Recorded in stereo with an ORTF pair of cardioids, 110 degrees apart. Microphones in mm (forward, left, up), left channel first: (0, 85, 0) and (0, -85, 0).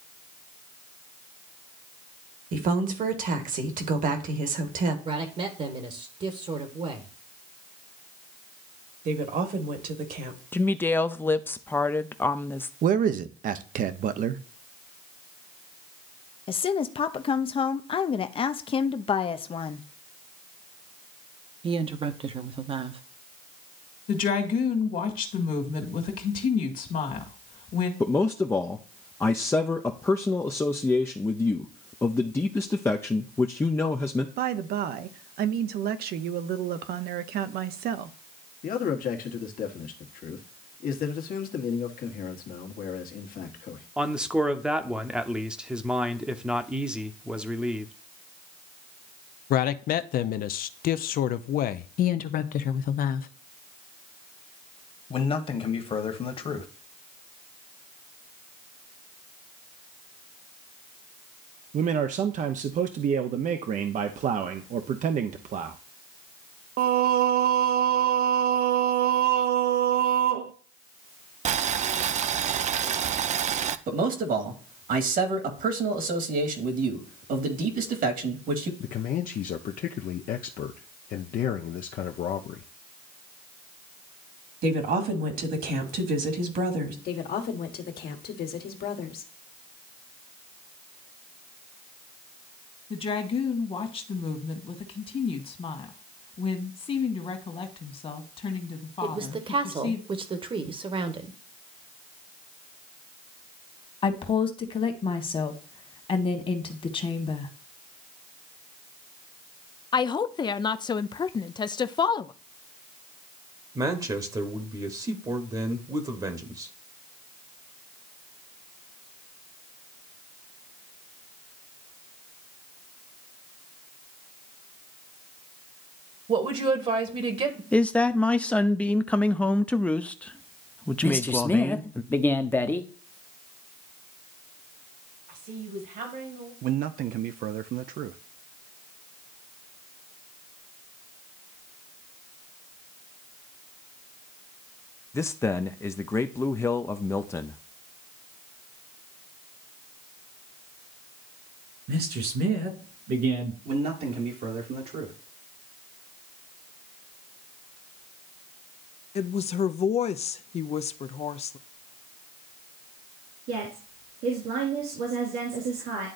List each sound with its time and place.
2.5 s a woman speaking: 55° right, 1.6 m
5.0 s a man speaking: 40° right, 1.3 m
9.1 s a woman speaking: 55° right, 1.6 m
10.5 s a woman speaking: 10° left, 0.6 m
12.8 s a man speaking: 55° right, 0.7 m
16.5 s a woman speaking: 35° left, 0.7 m
21.6 s a woman speaking: 30° right, 0.9 m
24.1 s a woman speaking: 55° left, 1.9 m
28.0 s a man speaking: 15° left, 0.6 m
34.4 s a woman speaking: 65° right, 0.8 m
38.6 s a man speaking: 60° left, 1.4 m
44.0 s a man speaking: 5° right, 0.9 m
49.5 s a man speaking: 60° left, 0.6 m
52.0 s a woman speaking: 55° left, 0.8 m
55.1 s a man speaking: 35° left, 1.4 m
61.7 s a man speaking: 50° right, 0.7 m
66.8 s singing: 65° right, 0.9 m
71.5 s boiling: 45° right, 0.5 m
73.9 s a man speaking: 60° right, 1.9 m
78.8 s a man speaking: 55° left, 0.7 m
84.6 s a woman speaking: 65° right, 2 m
87.0 s a woman speaking: 65° left, 1.6 m
92.9 s a woman speaking: 35° left, 1.6 m
99.0 s a woman speaking: 30° right, 1.2 m
104.0 s a woman speaking: 30° left, 1.5 m
109.9 s a woman speaking: 25° left, 0.5 m
113.8 s a man speaking: 20° right, 1.1 m
126.3 s a woman speaking: 40° right, 1.4 m
127.7 s a man speaking: 5° left, 0.7 m
131.0 s a man speaking: 10° left, 0.9 m
135.3 s a woman speaking: 70° right, 2.5 m
136.6 s a man speaking: 55° right, 0.5 m
145.1 s a man speaking: 15° left, 0.6 m
151.9 s a man speaking: 70° right, 3 m
153.7 s a man speaking: 65° right, 1.5 m
159.2 s a woman speaking: 40° left, 0.6 m
163.5 s a woman speaking: 70° right, 3 m